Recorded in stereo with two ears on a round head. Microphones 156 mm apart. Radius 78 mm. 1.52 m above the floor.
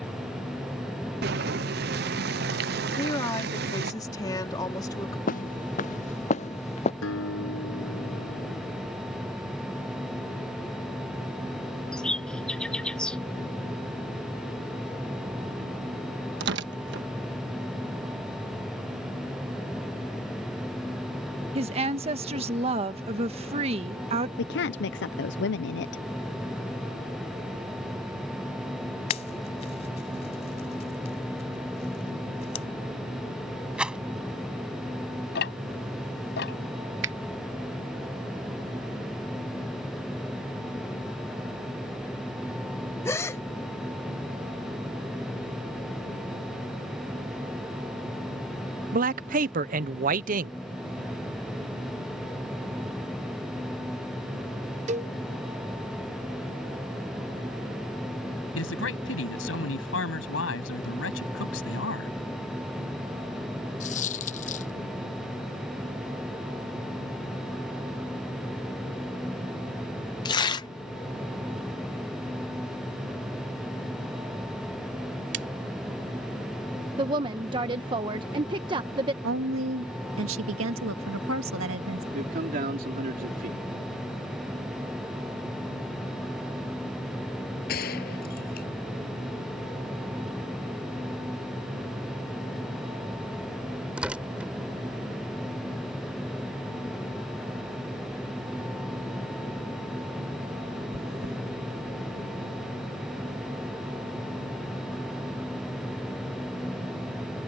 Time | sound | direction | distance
1.2 | boiling | 60° right (ahead or behind) | ?
2.9 | a woman speaking | 20° left (ahead or behind) | ?
5.3 | footsteps | 45° left (ahead or behind) | ?
7.0 | a guitar | 80° left | ?
11.9 | a bird | 5° left (ahead or behind) | ?
16.4 | tearing paper | 70° right (ahead or behind) | ?
21.6 | a woman speaking | 35° right (ahead or behind) | ?
24.4 | a woman speaking | 70° left (ahead or behind) | ?
29.1 | a pop | 40° left (ahead or behind) | ?
33.8 | a rattle | 5° right (ahead or behind) | ?
35.4 | ticking | 65° left (ahead or behind) | ?
37.0 | a finger snap | 70° right (ahead or behind) | ?
43.0 | a gasp | 15° left (ahead or behind) | ?
48.9 | a man speaking | 50° right (ahead or behind) | ?
54.9 | a cowbell | 40° right (ahead or behind) | ?
58.5 | a man speaking | 85° left | ?
63.8 | a dropped coin | 40° left (ahead or behind) | ?
70.2 | tearing paper | 25° left (ahead or behind) | ?
75.3 | a crack | 70° right (ahead or behind) | ?
77.0 | a woman speaking | 25° right (ahead or behind) | ?
79.2 | a woman speaking | 85° right | ?
82.1 | a man speaking | 50° right (ahead or behind) | ?
87.7 | a gunshot | 55° left (ahead or behind) | ?
94.0 | tearing paper | 5° right (ahead or behind) | ?
100.9 | chewing | 80° right | ?